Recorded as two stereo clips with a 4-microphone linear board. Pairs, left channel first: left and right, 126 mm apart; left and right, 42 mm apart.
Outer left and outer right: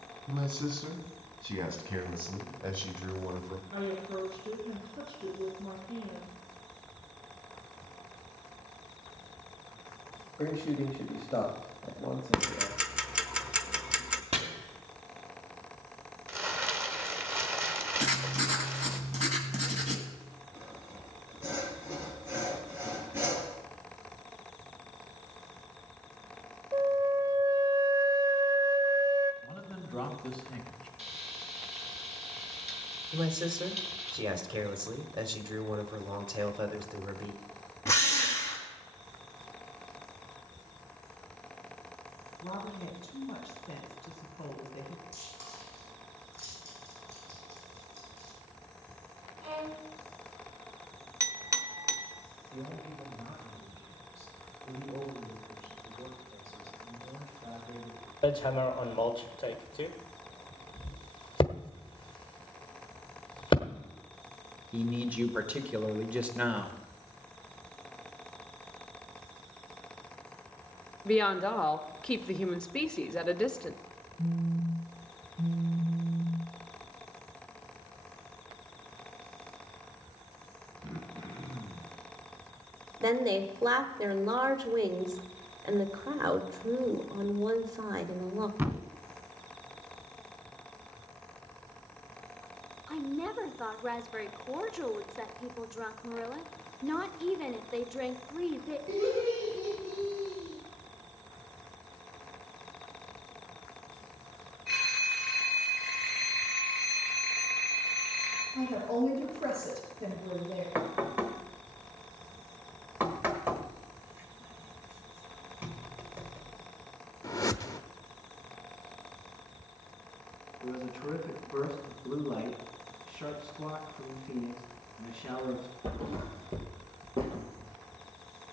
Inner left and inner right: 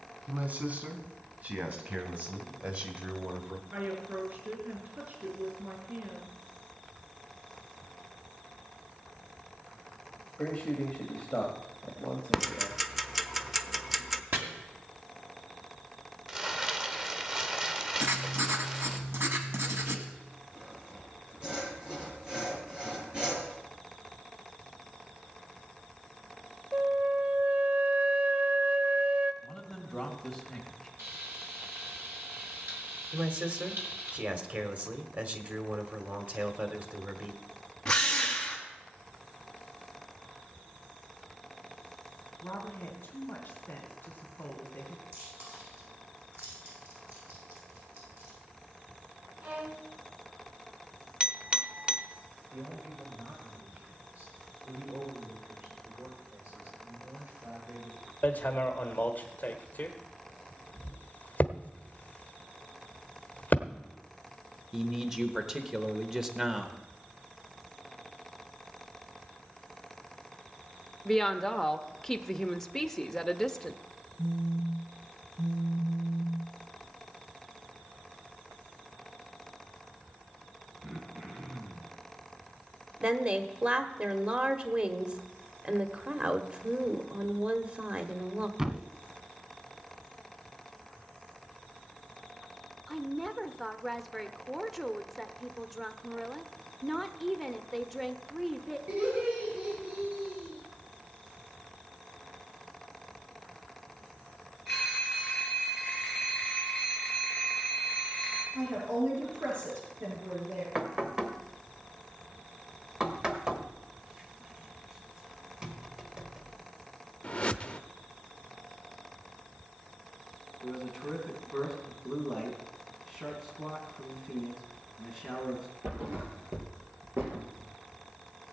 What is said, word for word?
My sister? She asked carelessly as she drew one of her. I approached it and touched it with my hand. Spring shooting should be stopped at once and for all. One of them dropped this handkerchief. My sister? She asked carelessly as she drew one of her long tail feathers through her beak. Robert had too much sense to suppose that he could. The only people not engineers were the overlookers of the workplaces in Orange Valley. Sledgehammer on mulch, take two. He needs you particularly just now. Beyond all, keep the human species at a distance. Then they flapped their large wings, and the crowd drew on one side in a look. I never thought raspberry cordial would set people drunk, Marilla. Not even if they drank three big... I have only to press it, and we're there. There was a terrific burst of blue light, a sharp squawk from the phoenix, and a shower of...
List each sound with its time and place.
0.3 s a man speaking: 50° right (ahead or behind), 4 m; by 3.6 s 30° right (ahead or behind), 1.5 m
3.7 s a woman speaking: 55° right (ahead or behind), 5.5 m
10.4 s a man speaking: 30° left (ahead or behind), 1.5 m
12.3 s ticking: 10° right (ahead or behind), 0.7 m
14.3 s chopping: 65° right (ahead or behind), 2 m
16.3 s crumpling: 20° right (ahead or behind), 1.5 m
18.0 s writing: 80° right, 1.6 m
20.6 s sawing: 20° right (ahead or behind), 6 m
26.7 s a flute: 35° right (ahead or behind), 0.8 m
29.4 s a man speaking: 10° left (ahead or behind), 2.5 m
31.0 s frying: 75° right (ahead or behind), 4 m
33.1 s a man speaking: 45° right (ahead or behind), 1.6 m
37.9 s a drill: 25° left (ahead or behind), 4 m
42.4 s a woman speaking: 50° left (ahead or behind), 3 m
45.1 s chewing: 90° right, 8.5 m
49.4 s a violin: 60° right (ahead or behind), 3.5 m
51.2 s a clink: 25° right (ahead or behind), 1.0 m
52.5 s a man speaking: 75° right (ahead or behind), 7 m
58.2 s hammering: 45° left (ahead or behind), 1.2 m
64.7 s a man speaking: 10° right (ahead or behind), 1.0 m
71.0 s a woman speaking: 10° left (ahead or behind), 0.8 m
74.2 s a phone buzzing: 5° left (ahead or behind), 0.6 m
80.8 s throat clearing: 40° right (ahead or behind), 4.5 m
83.0 s a woman speaking: 35° right (ahead or behind), 1.2 m
88.6 s a thud: 20° right (ahead or behind), 1.1 m
92.9 s a woman speaking: centre (ahead or behind), 0.8 m
98.9 s laughter: 60° right (ahead or behind), 3.5 m
104.7 s a phone ringing: 5° left (ahead or behind), 4.5 m
108.5 s a woman speaking: 60° right (ahead or behind), 7 m
110.8 s knocking: 20° right (ahead or behind), 1.2 m
117.2 s a whoosh: 30° left (ahead or behind), 0.6 m
120.6 s a man speaking: 10° right (ahead or behind), 3.5 m
125.8 s a thud: 55° right (ahead or behind), 3 m